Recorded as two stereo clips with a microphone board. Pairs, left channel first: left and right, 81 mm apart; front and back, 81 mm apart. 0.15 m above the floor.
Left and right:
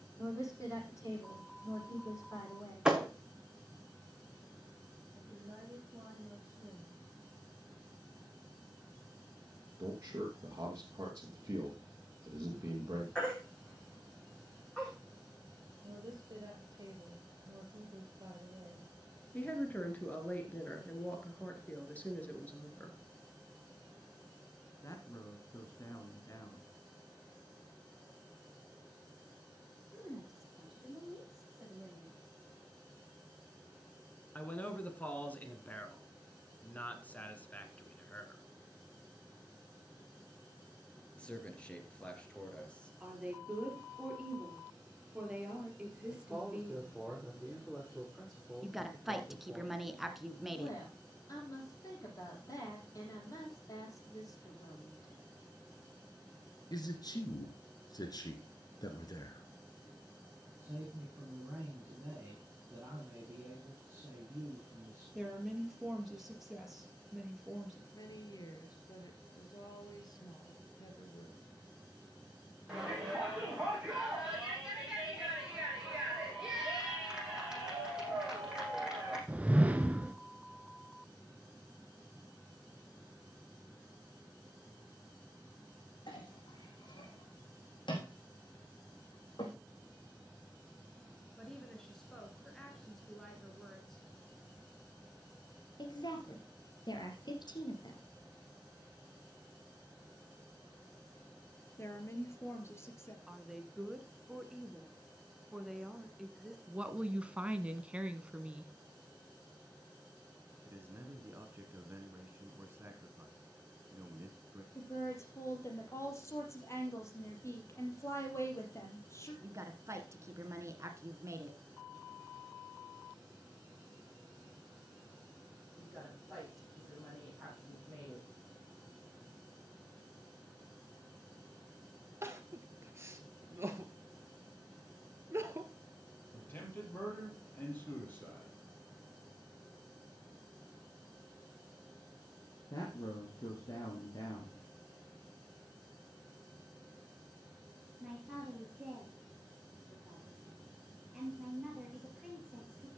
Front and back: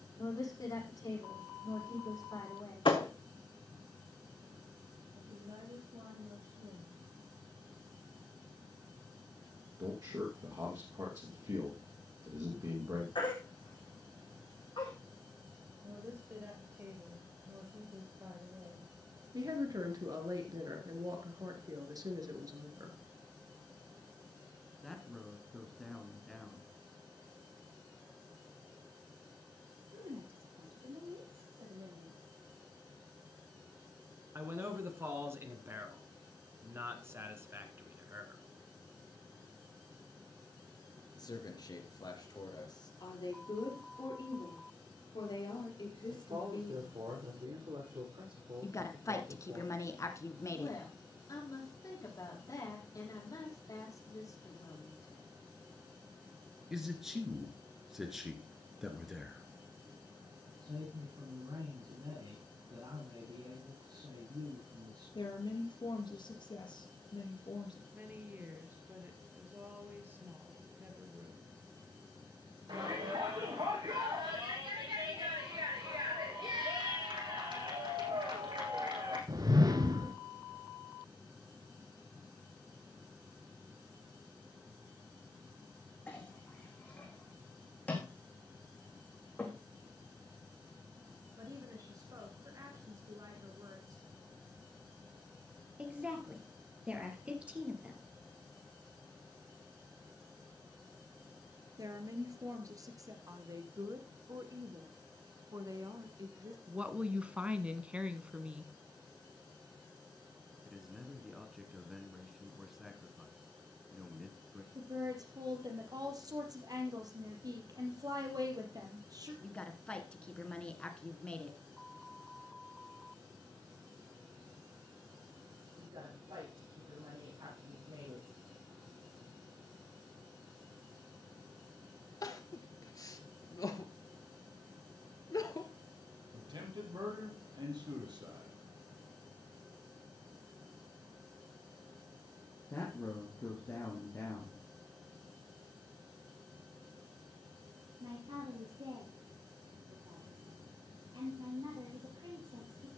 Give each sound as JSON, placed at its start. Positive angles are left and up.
{"t": 0.2, "sound": "a woman speaking", "azimuth_deg": 40, "distance_m": 6.5}
{"t": 2.9, "sound": "a thud", "azimuth_deg": -10, "distance_m": 1.9}
{"t": 5.1, "sound": "a woman speaking", "azimuth_deg": -155, "distance_m": 8.0}
{"t": 9.8, "sound": "a man speaking", "azimuth_deg": -140, "distance_m": 3.0}
{"t": 13.2, "sound": "a baby crying", "azimuth_deg": 10, "distance_m": 5.0}
{"t": 15.8, "sound": "a woman speaking", "azimuth_deg": -125, "distance_m": 3.0}
{"t": 19.3, "sound": "a woman speaking", "azimuth_deg": 155, "distance_m": 2.5}
{"t": 24.8, "sound": "a man speaking", "azimuth_deg": 90, "distance_m": 2.0}
{"t": 29.9, "sound": "a woman speaking", "azimuth_deg": -175, "distance_m": 7.0}
{"t": 34.4, "sound": "a man speaking", "azimuth_deg": 145, "distance_m": 1.9}
{"t": 41.1, "sound": "a man speaking", "azimuth_deg": 15, "distance_m": 3.0}
{"t": 43.0, "sound": "a woman speaking", "azimuth_deg": -15, "distance_m": 3.5}
{"t": 46.1, "sound": "a man speaking", "azimuth_deg": 175, "distance_m": 8.0}
{"t": 48.6, "sound": "a woman speaking", "azimuth_deg": -5, "distance_m": 1.6}
{"t": 50.6, "sound": "a woman speaking", "azimuth_deg": 45, "distance_m": 6.5}
{"t": 56.7, "sound": "a man speaking", "azimuth_deg": 95, "distance_m": 2.0}
{"t": 60.6, "sound": "a man speaking", "azimuth_deg": -145, "distance_m": 5.5}
{"t": 65.2, "sound": "a woman speaking", "azimuth_deg": -5, "distance_m": 4.0}
{"t": 67.9, "sound": "a woman speaking", "azimuth_deg": 115, "distance_m": 2.5}
{"t": 72.7, "sound": "a shout", "azimuth_deg": -170, "distance_m": 6.5}
{"t": 79.3, "sound": "a whoosh", "azimuth_deg": -160, "distance_m": 0.7}
{"t": 86.1, "sound": "a clink", "azimuth_deg": 70, "distance_m": 4.0}
{"t": 91.4, "sound": "a woman speaking", "azimuth_deg": 175, "distance_m": 1.8}
{"t": 95.8, "sound": "a woman speaking", "azimuth_deg": 105, "distance_m": 3.0}
{"t": 101.8, "sound": "a woman speaking", "azimuth_deg": 140, "distance_m": 2.0}
{"t": 103.3, "sound": "a woman speaking", "azimuth_deg": -175, "distance_m": 1.5}
{"t": 106.7, "sound": "a woman speaking", "azimuth_deg": -135, "distance_m": 1.0}
{"t": 110.7, "sound": "a man speaking", "azimuth_deg": -100, "distance_m": 1.9}
{"t": 114.8, "sound": "a woman speaking", "azimuth_deg": 140, "distance_m": 3.0}
{"t": 119.4, "sound": "a woman speaking", "azimuth_deg": -70, "distance_m": 1.7}
{"t": 125.8, "sound": "a woman speaking", "azimuth_deg": 180, "distance_m": 7.5}
{"t": 132.2, "sound": "crying", "azimuth_deg": -35, "distance_m": 1.2}
{"t": 136.3, "sound": "a man speaking", "azimuth_deg": 155, "distance_m": 4.5}
{"t": 142.7, "sound": "a man speaking", "azimuth_deg": 55, "distance_m": 3.0}
{"t": 148.0, "sound": "a man speaking", "azimuth_deg": -170, "distance_m": 3.0}